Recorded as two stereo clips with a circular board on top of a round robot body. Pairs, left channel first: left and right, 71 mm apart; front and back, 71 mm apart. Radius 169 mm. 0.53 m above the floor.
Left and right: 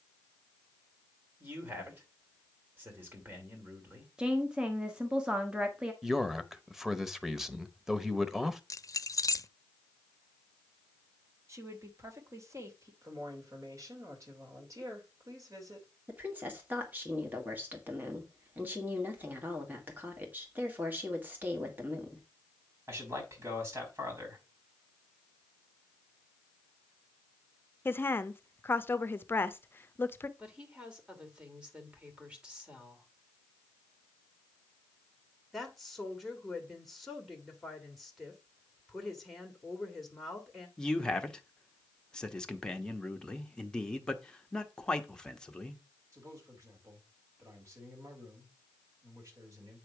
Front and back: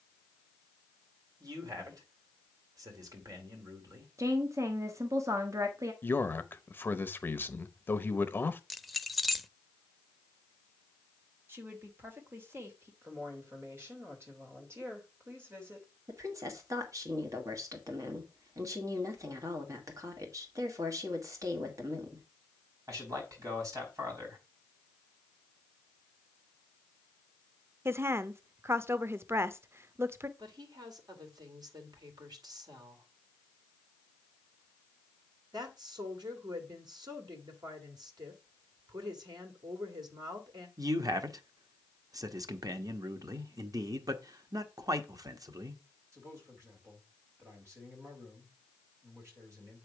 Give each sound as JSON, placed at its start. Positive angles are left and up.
{"t": 1.4, "sound": "a man speaking", "azimuth_deg": -150, "distance_m": 3.0}
{"t": 4.2, "sound": "a woman speaking", "azimuth_deg": -165, "distance_m": 1.2}
{"t": 6.0, "sound": "a man speaking", "azimuth_deg": -10, "distance_m": 1.1}
{"t": 8.7, "sound": "keys jangling", "azimuth_deg": 90, "distance_m": 0.6}
{"t": 11.5, "sound": "a woman speaking", "azimuth_deg": -130, "distance_m": 2.0}
{"t": 13.0, "sound": "a woman speaking", "azimuth_deg": -130, "distance_m": 3.0}
{"t": 16.1, "sound": "a woman speaking", "azimuth_deg": -150, "distance_m": 2.0}
{"t": 22.9, "sound": "a man speaking", "azimuth_deg": -140, "distance_m": 4.5}
{"t": 27.9, "sound": "a woman speaking", "azimuth_deg": 140, "distance_m": 0.8}
{"t": 30.4, "sound": "a woman speaking", "azimuth_deg": -165, "distance_m": 2.5}
{"t": 35.5, "sound": "a woman speaking", "azimuth_deg": 180, "distance_m": 1.9}
{"t": 40.8, "sound": "a man speaking", "azimuth_deg": 170, "distance_m": 1.2}
{"t": 46.1, "sound": "a man speaking", "azimuth_deg": -135, "distance_m": 4.0}